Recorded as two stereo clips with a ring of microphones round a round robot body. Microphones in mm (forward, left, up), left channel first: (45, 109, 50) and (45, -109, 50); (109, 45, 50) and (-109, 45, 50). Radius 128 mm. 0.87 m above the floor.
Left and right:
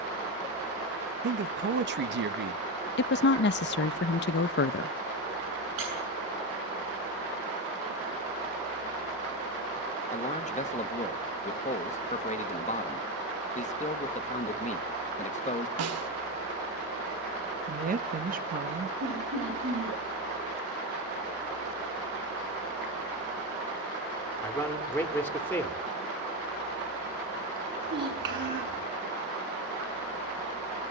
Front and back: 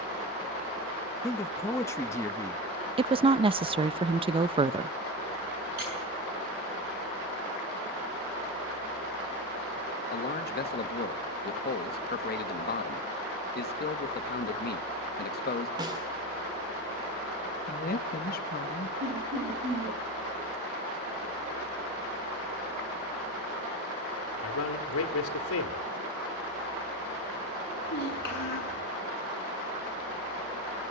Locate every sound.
1.2 s a man speaking: 75° right, 1.2 m
3.0 s a woman speaking: 115° left, 0.5 m
5.8 s a squeak: 125° right, 7.5 m
10.1 s a man speaking: 35° left, 1.4 m
15.8 s a snare drum: 105° right, 1.9 m
17.7 s a woman speaking: 45° right, 1.3 m
19.0 s laughter: 125° right, 9 m
24.4 s a man speaking: 10° left, 2 m
27.9 s a child speaking: 50° right, 8 m